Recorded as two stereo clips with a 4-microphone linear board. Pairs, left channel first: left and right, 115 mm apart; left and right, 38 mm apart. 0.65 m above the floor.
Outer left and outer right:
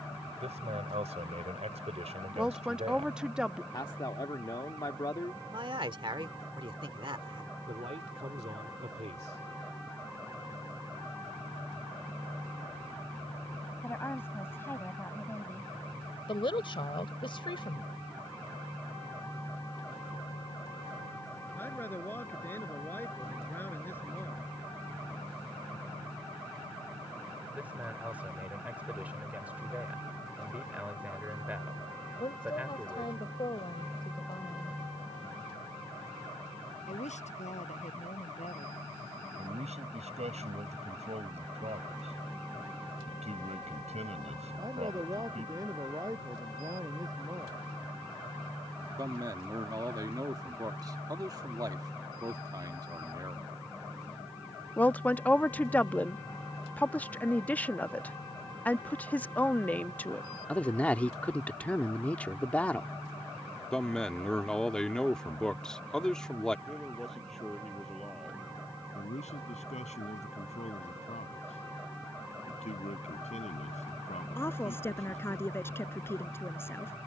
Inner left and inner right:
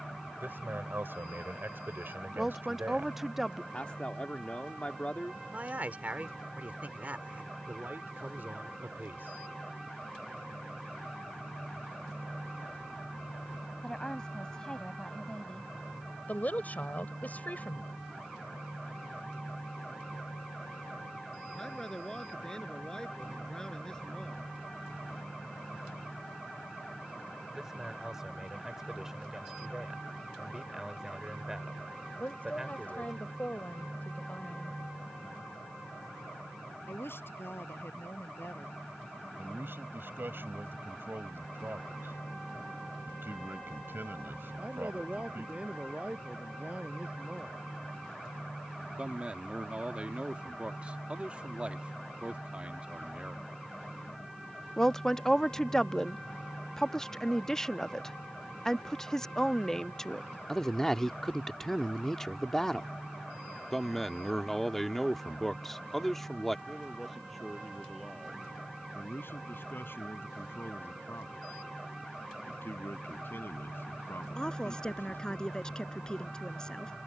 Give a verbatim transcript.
This man also made an expedition against Walt went Judea. over to Dublin. Hast thou ever known, my brother? My eyes, Harry. What do you think of that? The light comes on apace. But her arms feel tighter about her baby. The little child is free from them. I'd rather walk at the end of a rifle than drown in this mud. This man also made an expedition against Judea and beat Alexander in battle. One but afterwards, time before one to be divine. I wish to God I had known him better. In recent discussion of the control of the prophets, the two great contenders. I'd rather walk at the end of a rifle than drown in this mud. Some men learn all they know from books, others from life. Both kinds are narrow. Walt went over to Dublin, published an edition of it, and put his own name to it. Other than that, he couldn't determine the nature of the battle. Some men learn all they know from books, others from life. Taylor wasn't sure he was alive. In recent discussion of the control of the prophets, the two great contenders of prophecy. Awful, Stepan Arkadyevich kept repeating to himself.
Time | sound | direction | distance
0.4 | a man speaking | 70° right (ahead or behind) | ?
2.4 | a woman speaking | 5° right (ahead or behind) | ?
3.7 | a man speaking | 40° left (ahead or behind) | ?
5.5 | a man speaking | 45° right (ahead or behind) | ?
7.7 | a man speaking | 70° right (ahead or behind) | ?
13.8 | a woman speaking | 20° left (ahead or behind) | ?
16.3 | a woman speaking | 45° left (ahead or behind) | ?
21.6 | a man speaking | 15° left (ahead or behind) | ?
27.5 | a man speaking | 15° right (ahead or behind) | ?
32.2 | a woman speaking | 45° left (ahead or behind) | ?
36.9 | a woman speaking | 85° left | ?
39.4 | a man speaking | 75° right (ahead or behind) | ?
44.6 | a man speaking | 30° right (ahead or behind) | ?
49.0 | a man speaking | 35° right (ahead or behind) | ?
54.8 | a woman speaking | 15° left (ahead or behind) | ?
60.5 | a man speaking | 10° left (ahead or behind) | ?
63.7 | a man speaking | 5° left (ahead or behind) | ?
66.7 | a man speaking | centre (ahead or behind) | ?
69.0 | a man speaking | 75° left (ahead or behind) | ?
74.3 | a woman speaking | 20° left (ahead or behind) | ?